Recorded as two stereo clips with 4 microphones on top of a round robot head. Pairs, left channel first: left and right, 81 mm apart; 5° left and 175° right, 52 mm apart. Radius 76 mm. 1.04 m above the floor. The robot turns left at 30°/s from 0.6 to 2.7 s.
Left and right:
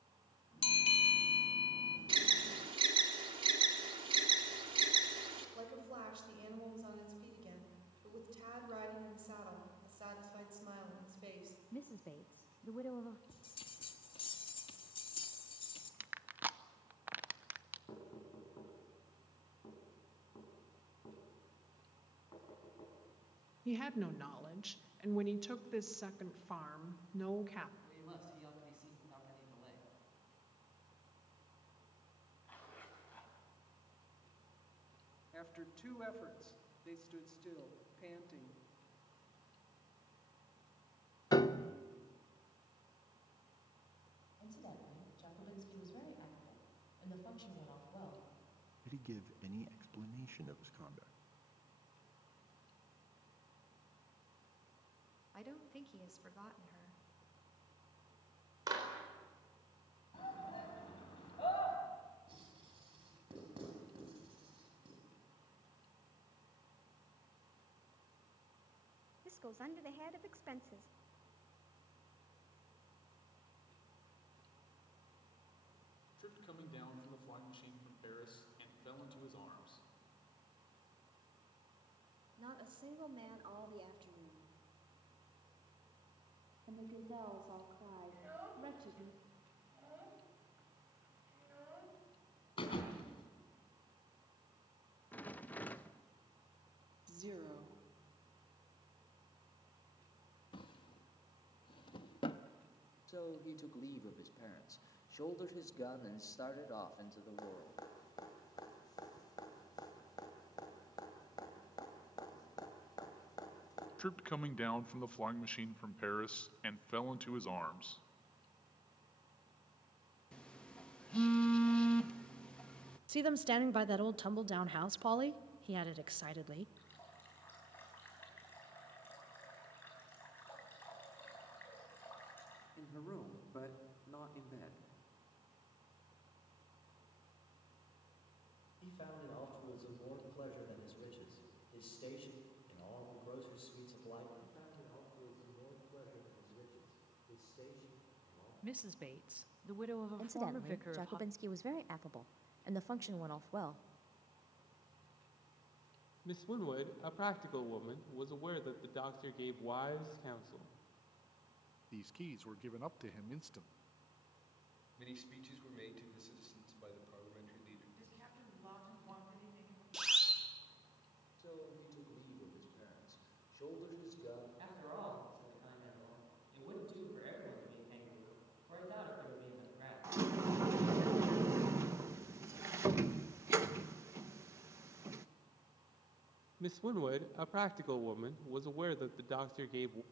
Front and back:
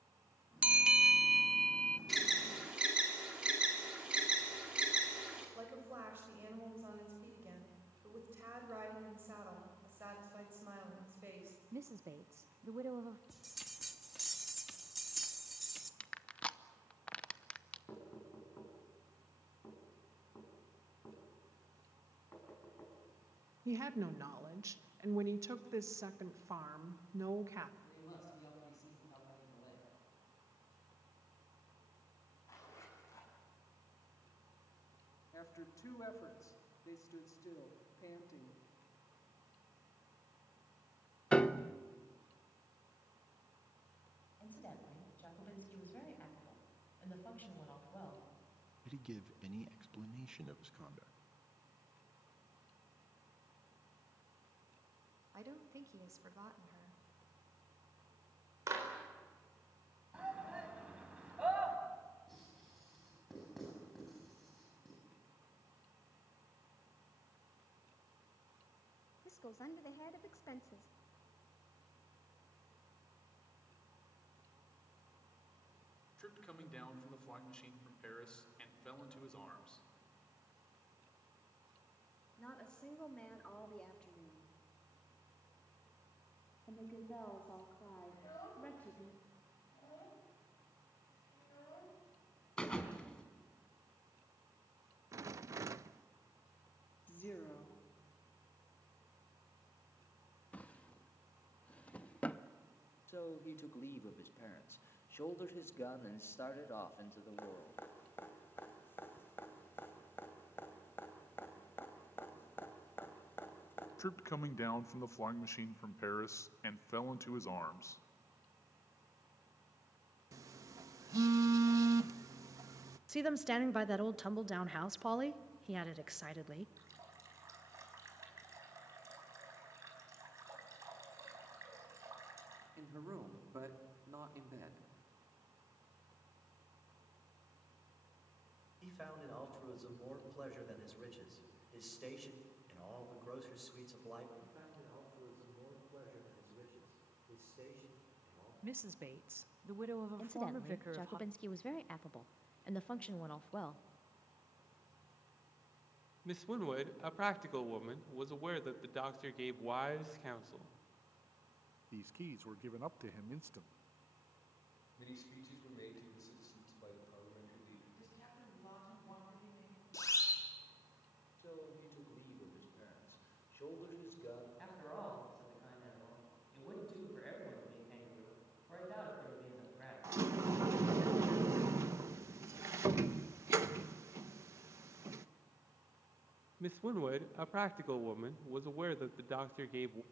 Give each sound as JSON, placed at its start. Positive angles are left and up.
{"t": 0.6, "sound": "a bell", "azimuth_deg": 115, "distance_m": 1.4}
{"t": 2.1, "sound": "an alarm", "azimuth_deg": -85, "distance_m": 3.5}
{"t": 5.5, "sound": "a woman speaking", "azimuth_deg": -120, "distance_m": 4.5}
{"t": 11.7, "sound": "a woman speaking", "azimuth_deg": 160, "distance_m": 0.7}
{"t": 13.3, "sound": "a bell", "azimuth_deg": 95, "distance_m": 1.7}
{"t": 16.0, "sound": "crushing", "azimuth_deg": -45, "distance_m": 0.8}
{"t": 17.9, "sound": "knocking", "azimuth_deg": 50, "distance_m": 6.0}
{"t": 23.6, "sound": "a woman speaking", "azimuth_deg": -175, "distance_m": 1.2}
{"t": 27.8, "sound": "a man speaking", "azimuth_deg": -15, "distance_m": 7.5}
{"t": 32.5, "sound": "a zipper", "azimuth_deg": 15, "distance_m": 8.0}
{"t": 35.3, "sound": "a woman speaking", "azimuth_deg": 10, "distance_m": 2.5}
{"t": 41.3, "sound": "a piano", "azimuth_deg": 70, "distance_m": 1.0}
{"t": 44.4, "sound": "a woman speaking", "azimuth_deg": 60, "distance_m": 5.5}
{"t": 48.9, "sound": "a man speaking", "azimuth_deg": -110, "distance_m": 0.8}
{"t": 55.3, "sound": "a woman speaking", "azimuth_deg": -175, "distance_m": 2.0}
{"t": 58.7, "sound": "a clap", "azimuth_deg": -140, "distance_m": 4.5}
{"t": 60.1, "sound": "a shout", "azimuth_deg": 115, "distance_m": 7.0}
{"t": 62.3, "sound": "writing", "azimuth_deg": -85, "distance_m": 8.5}
{"t": 69.2, "sound": "a woman speaking", "azimuth_deg": -30, "distance_m": 1.0}
{"t": 76.2, "sound": "a man speaking", "azimuth_deg": 75, "distance_m": 3.5}
{"t": 82.4, "sound": "a woman speaking", "azimuth_deg": -75, "distance_m": 2.0}
{"t": 86.7, "sound": "a woman speaking", "azimuth_deg": -70, "distance_m": 1.9}
{"t": 88.1, "sound": "a child speaking", "azimuth_deg": -20, "distance_m": 5.0}
{"t": 92.6, "sound": "a thud", "azimuth_deg": 75, "distance_m": 3.0}
{"t": 95.1, "sound": "a rattle", "azimuth_deg": 160, "distance_m": 0.6}
{"t": 97.1, "sound": "a woman speaking", "azimuth_deg": -60, "distance_m": 2.0}
{"t": 100.5, "sound": "a drawer", "azimuth_deg": 65, "distance_m": 0.8}
{"t": 103.1, "sound": "a man speaking", "azimuth_deg": 40, "distance_m": 1.4}
{"t": 107.4, "sound": "dripping", "azimuth_deg": 50, "distance_m": 2.5}
{"t": 114.0, "sound": "a man speaking", "azimuth_deg": 15, "distance_m": 0.8}
{"t": 120.3, "sound": "a phone buzzing", "azimuth_deg": 170, "distance_m": 0.6}
{"t": 123.1, "sound": "a woman speaking", "azimuth_deg": -95, "distance_m": 0.6}
{"t": 126.8, "sound": "a running tap", "azimuth_deg": 160, "distance_m": 5.0}
{"t": 132.8, "sound": "a man speaking", "azimuth_deg": 150, "distance_m": 2.5}
{"t": 138.8, "sound": "a man speaking", "azimuth_deg": 95, "distance_m": 6.5}
{"t": 144.4, "sound": "a man speaking", "azimuth_deg": 145, "distance_m": 4.0}
{"t": 148.6, "sound": "a woman speaking", "azimuth_deg": -160, "distance_m": 0.9}
{"t": 150.2, "sound": "a woman speaking", "azimuth_deg": -60, "distance_m": 0.5}
{"t": 156.2, "sound": "a man speaking", "azimuth_deg": 95, "distance_m": 1.5}
{"t": 161.9, "sound": "a man speaking", "azimuth_deg": -175, "distance_m": 0.5}
{"t": 165.0, "sound": "a man speaking", "azimuth_deg": -10, "distance_m": 4.5}
{"t": 168.0, "sound": "a woman speaking", "azimuth_deg": -30, "distance_m": 9.0}
{"t": 169.9, "sound": "a siren", "azimuth_deg": -10, "distance_m": 3.0}
{"t": 171.4, "sound": "a man speaking", "azimuth_deg": 40, "distance_m": 4.5}
{"t": 174.6, "sound": "a man speaking", "azimuth_deg": -80, "distance_m": 6.5}
{"t": 180.0, "sound": "a sliding door", "azimuth_deg": -150, "distance_m": 0.7}
{"t": 186.6, "sound": "a man speaking", "azimuth_deg": -130, "distance_m": 0.7}